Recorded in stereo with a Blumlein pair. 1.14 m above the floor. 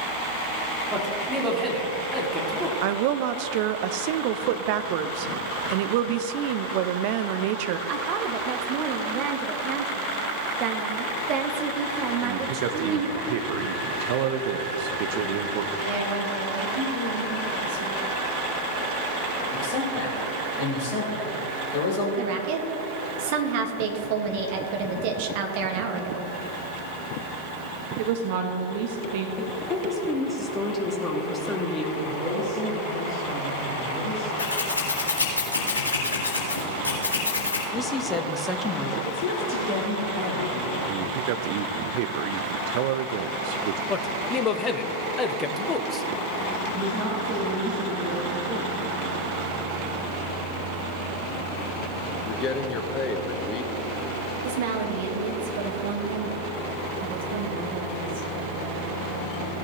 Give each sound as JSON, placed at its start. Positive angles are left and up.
{"t": 0.9, "sound": "a man speaking", "azimuth_deg": -5, "distance_m": 2.5}
{"t": 2.8, "sound": "a woman speaking", "azimuth_deg": -45, "distance_m": 0.6}
{"t": 7.9, "sound": "a woman speaking", "azimuth_deg": -40, "distance_m": 1.2}
{"t": 12.2, "sound": "a man speaking", "azimuth_deg": -50, "distance_m": 0.9}
{"t": 15.8, "sound": "a woman speaking", "azimuth_deg": -50, "distance_m": 3.5}
{"t": 19.5, "sound": "a man speaking", "azimuth_deg": 40, "distance_m": 4.0}
{"t": 22.2, "sound": "a woman speaking", "azimuth_deg": -50, "distance_m": 1.6}
{"t": 28.0, "sound": "a woman speaking", "azimuth_deg": -50, "distance_m": 1.2}
{"t": 29.4, "sound": "a woman speaking", "azimuth_deg": 15, "distance_m": 2.0}
{"t": 31.9, "sound": "a woman speaking", "azimuth_deg": -10, "distance_m": 4.0}
{"t": 34.4, "sound": "scissors", "azimuth_deg": 70, "distance_m": 3.5}
{"t": 37.7, "sound": "a woman speaking", "azimuth_deg": 20, "distance_m": 1.0}
{"t": 39.0, "sound": "a woman speaking", "azimuth_deg": 40, "distance_m": 3.5}
{"t": 40.9, "sound": "a man speaking", "azimuth_deg": -50, "distance_m": 0.5}
{"t": 43.9, "sound": "a man speaking", "azimuth_deg": 25, "distance_m": 0.8}
{"t": 46.7, "sound": "a woman speaking", "azimuth_deg": -30, "distance_m": 1.7}
{"t": 52.3, "sound": "a man speaking", "azimuth_deg": 35, "distance_m": 1.1}
{"t": 54.4, "sound": "a woman speaking", "azimuth_deg": -55, "distance_m": 1.6}